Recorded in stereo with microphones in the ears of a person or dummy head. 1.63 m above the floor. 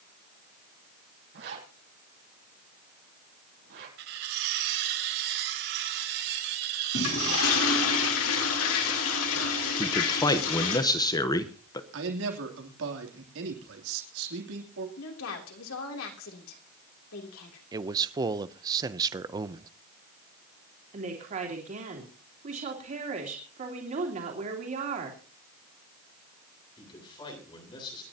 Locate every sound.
1.3 s a zipper: 70° right (ahead or behind), 8.5 m
4.0 s cutlery clinking: 60° right (ahead or behind), 1.8 m
6.9 s a toilet flushing: 75° left (ahead or behind), 3.5 m
9.8 s a man speaking: 20° left (ahead or behind), 0.9 m
11.9 s a man speaking: 70° right (ahead or behind), 3 m
15.0 s a woman speaking: 75° left (ahead or behind), 3 m
17.7 s a man speaking: 25° right (ahead or behind), 0.7 m
20.9 s a woman speaking: 35° right (ahead or behind), 3 m
26.8 s a man speaking: 25° left (ahead or behind), 8 m